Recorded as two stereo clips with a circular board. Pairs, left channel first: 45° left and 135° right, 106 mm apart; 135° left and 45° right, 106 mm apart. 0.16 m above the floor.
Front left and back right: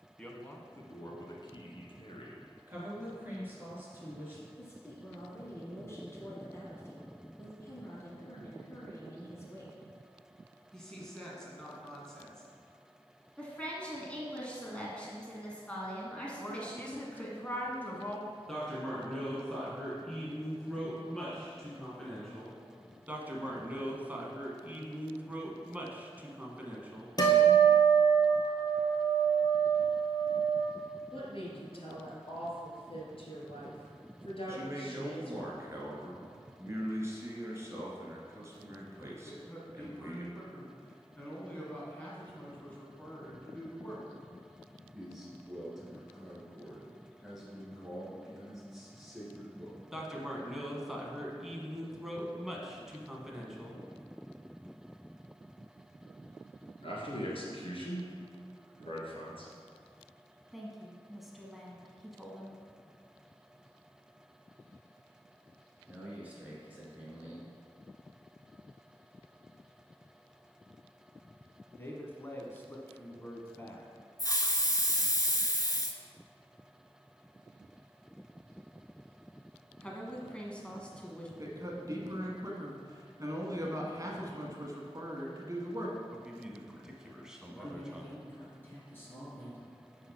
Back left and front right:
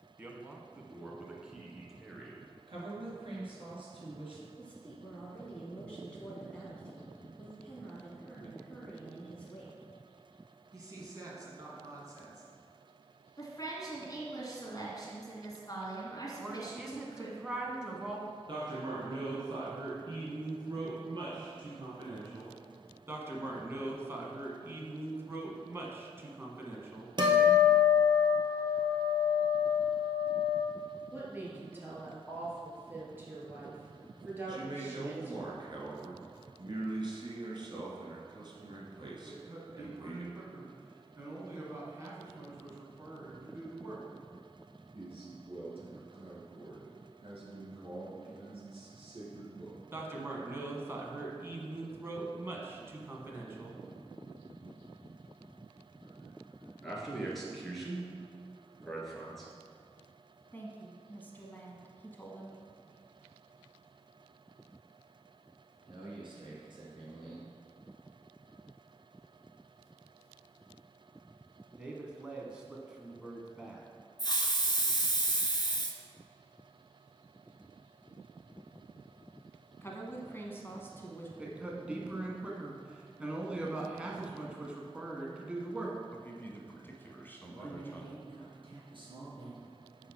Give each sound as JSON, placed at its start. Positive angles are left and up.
{"t": 0.2, "sound": "a man speaking", "azimuth_deg": -25, "distance_m": 1.1}
{"t": 2.7, "sound": "a woman speaking", "azimuth_deg": -70, "distance_m": 3.0}
{"t": 4.6, "sound": "a woman speaking", "azimuth_deg": 70, "distance_m": 1.2}
{"t": 10.7, "sound": "a woman speaking", "azimuth_deg": -35, "distance_m": 1.9}
{"t": 13.4, "sound": "a woman speaking", "azimuth_deg": 115, "distance_m": 1.9}
{"t": 16.4, "sound": "a woman speaking", "azimuth_deg": 20, "distance_m": 1.1}
{"t": 18.5, "sound": "a man speaking", "azimuth_deg": -40, "distance_m": 1.7}
{"t": 23.1, "sound": "a man speaking", "azimuth_deg": -80, "distance_m": 1.1}
{"t": 27.2, "sound": "a guitar", "azimuth_deg": -5, "distance_m": 1.4}
{"t": 31.1, "sound": "a woman speaking", "azimuth_deg": 25, "distance_m": 2.5}
{"t": 34.5, "sound": "a man speaking", "azimuth_deg": -75, "distance_m": 1.9}
{"t": 39.2, "sound": "a man speaking", "azimuth_deg": -20, "distance_m": 1.8}
{"t": 44.9, "sound": "a man speaking", "azimuth_deg": -50, "distance_m": 3.0}
{"t": 49.9, "sound": "a man speaking", "azimuth_deg": -55, "distance_m": 1.2}
{"t": 56.8, "sound": "a man speaking", "azimuth_deg": 45, "distance_m": 2.0}
{"t": 60.5, "sound": "a woman speaking", "azimuth_deg": 140, "distance_m": 1.1}
{"t": 65.9, "sound": "a man speaking", "azimuth_deg": -60, "distance_m": 2.5}
{"t": 71.8, "sound": "a man speaking", "azimuth_deg": 20, "distance_m": 1.1}
{"t": 74.2, "sound": "a hiss", "azimuth_deg": 95, "distance_m": 0.7}
{"t": 79.8, "sound": "a woman speaking", "azimuth_deg": 110, "distance_m": 1.2}
{"t": 81.4, "sound": "a man speaking", "azimuth_deg": -115, "distance_m": 1.2}
{"t": 86.1, "sound": "a man speaking", "azimuth_deg": 150, "distance_m": 1.0}
{"t": 87.5, "sound": "a man speaking", "azimuth_deg": -20, "distance_m": 3.0}